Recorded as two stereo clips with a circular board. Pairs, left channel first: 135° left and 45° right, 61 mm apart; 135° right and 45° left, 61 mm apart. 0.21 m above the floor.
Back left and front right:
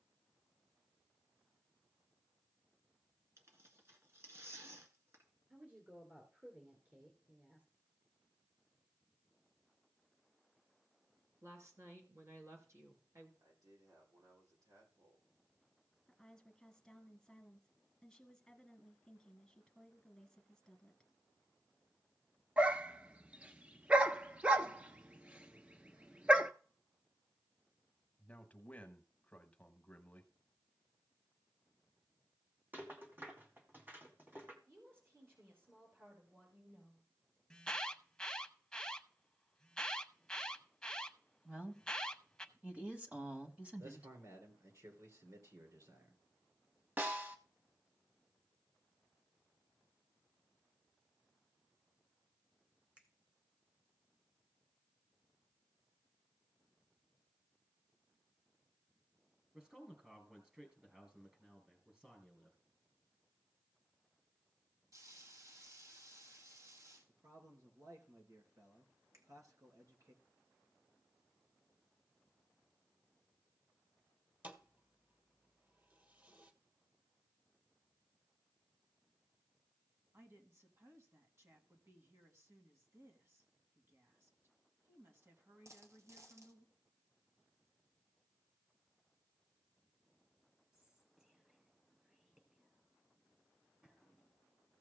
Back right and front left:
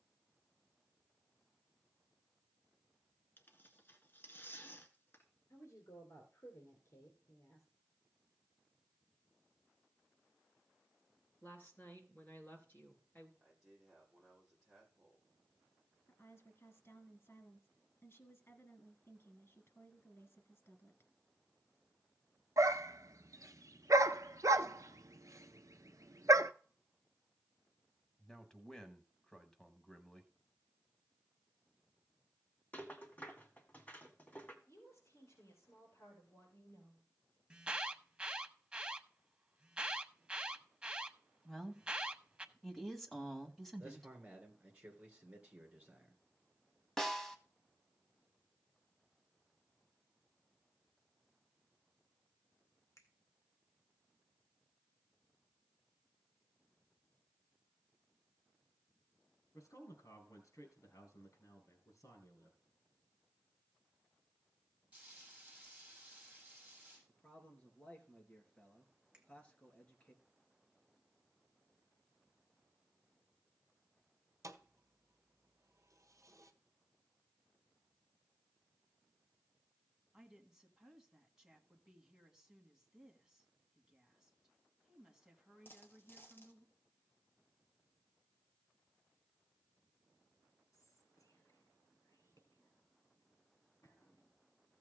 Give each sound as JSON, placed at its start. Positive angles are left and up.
{"t": 3.4, "sound": "tearing paper", "azimuth_deg": -85, "distance_m": 1.8}
{"t": 5.5, "sound": "a woman speaking", "azimuth_deg": -105, "distance_m": 2.5}
{"t": 11.4, "sound": "a woman speaking", "azimuth_deg": -75, "distance_m": 4.0}
{"t": 13.4, "sound": "a man speaking", "azimuth_deg": -35, "distance_m": 8.0}
{"t": 16.1, "sound": "a woman speaking", "azimuth_deg": -145, "distance_m": 2.0}
{"t": 22.6, "sound": "a dog barking", "azimuth_deg": 25, "distance_m": 0.8}
{"t": 28.2, "sound": "a man speaking", "azimuth_deg": 160, "distance_m": 1.2}
{"t": 32.7, "sound": "a rattle", "azimuth_deg": -85, "distance_m": 2.0}
{"t": 34.7, "sound": "a woman speaking", "azimuth_deg": -95, "distance_m": 6.0}
{"t": 37.5, "sound": "an alarm", "azimuth_deg": 85, "distance_m": 0.7}
{"t": 41.5, "sound": "a woman speaking", "azimuth_deg": -50, "distance_m": 1.6}
{"t": 43.8, "sound": "a man speaking", "azimuth_deg": -20, "distance_m": 3.5}
{"t": 47.0, "sound": "a snare drum", "azimuth_deg": -55, "distance_m": 1.4}
{"t": 53.0, "sound": "a finger snap", "azimuth_deg": -110, "distance_m": 2.0}
{"t": 59.5, "sound": "a man speaking", "azimuth_deg": -115, "distance_m": 4.0}
{"t": 64.9, "sound": "frying", "azimuth_deg": -25, "distance_m": 6.5}
{"t": 67.1, "sound": "a man speaking", "azimuth_deg": -65, "distance_m": 3.0}
{"t": 69.1, "sound": "a finger snap", "azimuth_deg": -30, "distance_m": 2.0}
{"t": 74.4, "sound": "a thud", "azimuth_deg": 15, "distance_m": 1.2}
{"t": 80.1, "sound": "a woman speaking", "azimuth_deg": -30, "distance_m": 2.0}
{"t": 85.7, "sound": "a dropped coin", "azimuth_deg": -80, "distance_m": 1.8}
{"t": 90.7, "sound": "whispering", "azimuth_deg": -120, "distance_m": 4.0}